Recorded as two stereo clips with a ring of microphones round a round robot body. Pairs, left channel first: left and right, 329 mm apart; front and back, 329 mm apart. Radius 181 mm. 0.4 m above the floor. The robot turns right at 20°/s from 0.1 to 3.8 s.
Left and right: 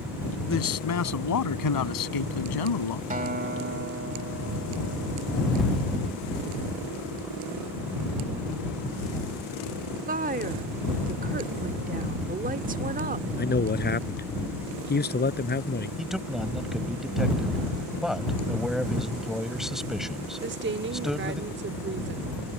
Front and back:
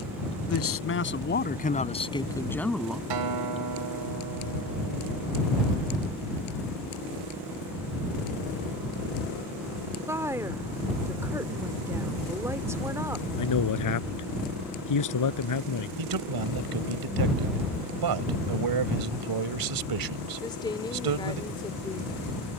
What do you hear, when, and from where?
0.5 s a man speaking: 40° left; by 3.0 s 90° left
3.1 s a guitar: 160° right; by 5.5 s 145° right
10.1 s a woman speaking: 110° right
13.4 s a man speaking: 30° left
16.0 s a man speaking: straight behind
20.4 s a woman speaking: 70° right